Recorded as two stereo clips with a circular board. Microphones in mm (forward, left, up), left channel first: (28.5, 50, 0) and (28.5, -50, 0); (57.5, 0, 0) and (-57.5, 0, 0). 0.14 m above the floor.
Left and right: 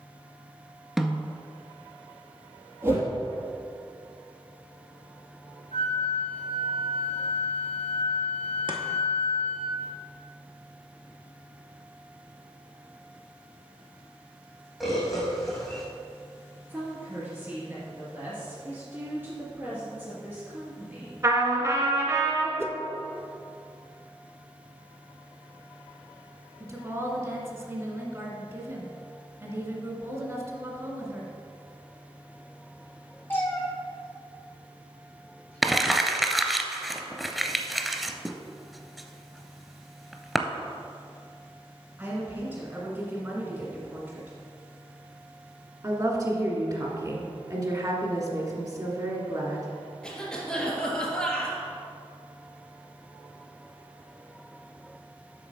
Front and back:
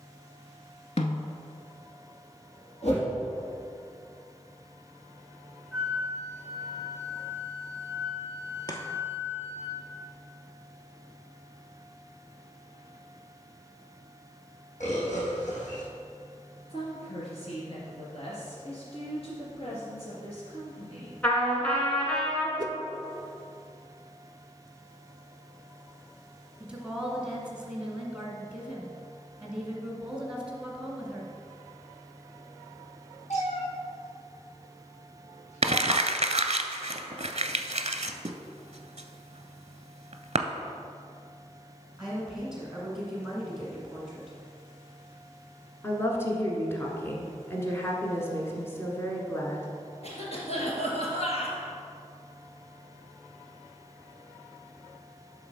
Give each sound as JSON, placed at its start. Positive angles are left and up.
{"t": 1.0, "sound": "a snare drum", "azimuth_deg": -5, "distance_m": 0.6}
{"t": 2.8, "sound": "a whoosh", "azimuth_deg": -25, "distance_m": 3.0}
{"t": 5.7, "sound": "a flute", "azimuth_deg": 80, "distance_m": 3.0}
{"t": 8.7, "sound": "chopping", "azimuth_deg": -55, "distance_m": 0.9}
{"t": 14.8, "sound": "a bird", "azimuth_deg": 0, "distance_m": 3.0}
{"t": 16.7, "sound": "a woman speaking", "azimuth_deg": -25, "distance_m": 2.5}
{"t": 21.2, "sound": "a trumpet", "azimuth_deg": -70, "distance_m": 1.7}
{"t": 22.6, "sound": "a whoosh", "azimuth_deg": -145, "distance_m": 0.5}
{"t": 26.6, "sound": "a woman speaking", "azimuth_deg": -105, "distance_m": 1.4}
{"t": 33.3, "sound": "a cat meowing", "azimuth_deg": 20, "distance_m": 2.0}
{"t": 35.6, "sound": "crumpling", "azimuth_deg": 180, "distance_m": 0.5}
{"t": 42.0, "sound": "a woman speaking", "azimuth_deg": -95, "distance_m": 1.6}
{"t": 45.8, "sound": "a woman speaking", "azimuth_deg": -60, "distance_m": 1.5}
{"t": 50.0, "sound": "a cough", "azimuth_deg": 5, "distance_m": 3.0}